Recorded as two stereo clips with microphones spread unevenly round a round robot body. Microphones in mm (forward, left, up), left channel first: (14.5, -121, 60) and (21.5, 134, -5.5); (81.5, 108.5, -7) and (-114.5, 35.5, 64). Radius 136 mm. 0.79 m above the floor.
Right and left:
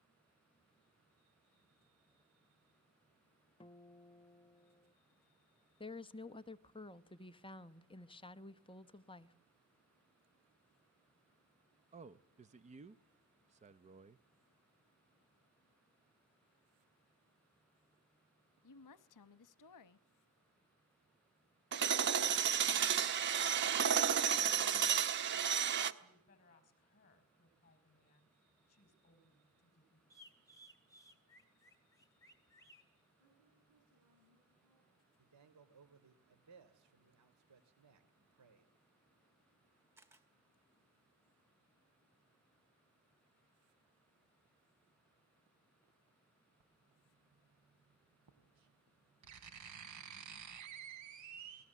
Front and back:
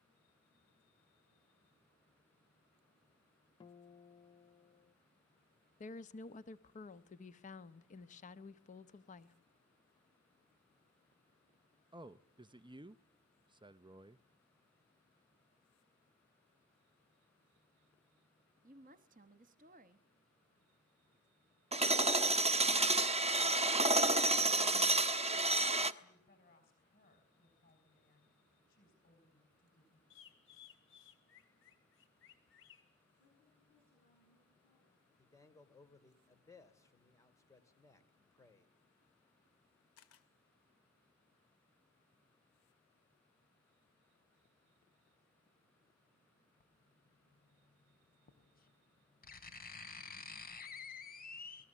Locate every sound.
3.6 s a guitar: 10° right, 0.6 m
5.8 s a woman speaking: 15° right, 0.8 m
11.9 s a man speaking: 120° left, 0.6 m
18.6 s a woman speaking: 95° right, 1.0 m
21.7 s hammering: 135° left, 1.1 m
26.0 s a woman speaking: 35° right, 4.5 m
30.1 s a bird: 10° right, 3.5 m
33.2 s a woman speaking: 65° left, 9.5 m
35.2 s a man speaking: 95° left, 2.5 m
40.0 s a camera shutter: 10° left, 1.9 m
46.6 s writing: 70° left, 3 m